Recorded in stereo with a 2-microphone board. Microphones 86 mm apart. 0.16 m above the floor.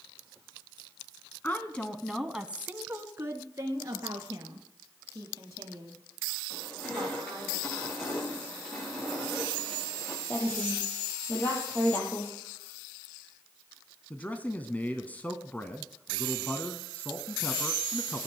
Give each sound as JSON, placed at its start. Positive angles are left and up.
{"t": 1.4, "sound": "a woman speaking", "side_deg": 20, "distance_m": 1.2}
{"t": 6.5, "sound": "crushing", "side_deg": 10, "distance_m": 6.0}
{"t": 10.3, "sound": "a woman speaking", "side_deg": 20, "distance_m": 5.0}
{"t": 14.1, "sound": "a man speaking", "side_deg": 20, "distance_m": 1.1}